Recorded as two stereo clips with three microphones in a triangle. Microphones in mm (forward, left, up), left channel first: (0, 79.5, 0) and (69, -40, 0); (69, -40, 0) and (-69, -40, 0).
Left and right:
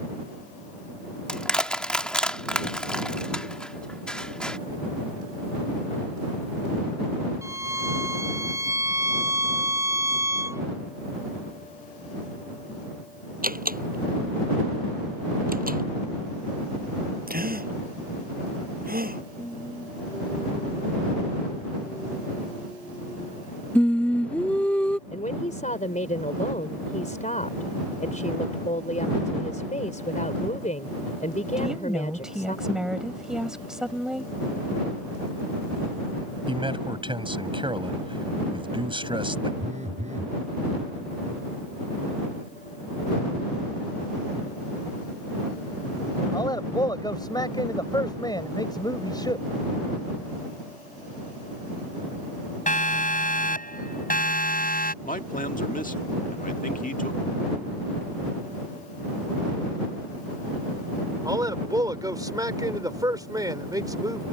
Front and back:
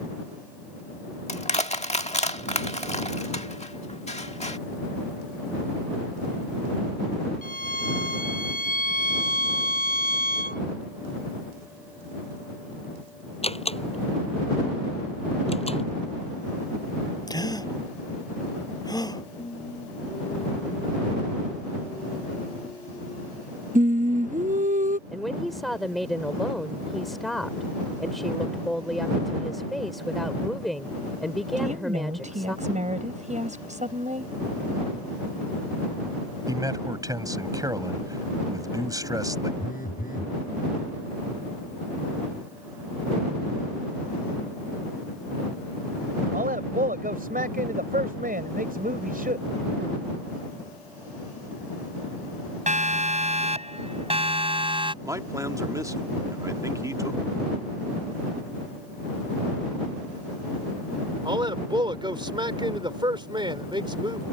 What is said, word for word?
Saw the maiden alone, he stopped, and she looked boldly up into his face without moving, and began her magic. Do you know T X Meredith? He asked suddenly. He met Hortense and Carolyn with due stress. I'll let a bullet go smack into the first man and makes a move he should. My plans are missing. I think he took them. I'll let a bullet go smack into the first man that makes a move.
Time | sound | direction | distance
1.3 | crushing | 35° left | ?
7.4 | a violin | 10° left | ?
13.4 | a door slam | 45° right | ?
17.3 | a gasp | 65° right | ?
19.4 | singing | 45° left | ?
23.8 | singing | 160° right | ?
25.1 | a woman speaking | 90° left | ?
31.6 | a woman speaking | 145° right | ?
36.5 | a man speaking | 115° right | ?
39.6 | a phone buzzing | 25° right | ?
46.3 | a man speaking | straight behind | ?
52.7 | a siren | 145° left | ?
55.0 | a man speaking | 115° left | ?
61.2 | a man speaking | 125° right | ?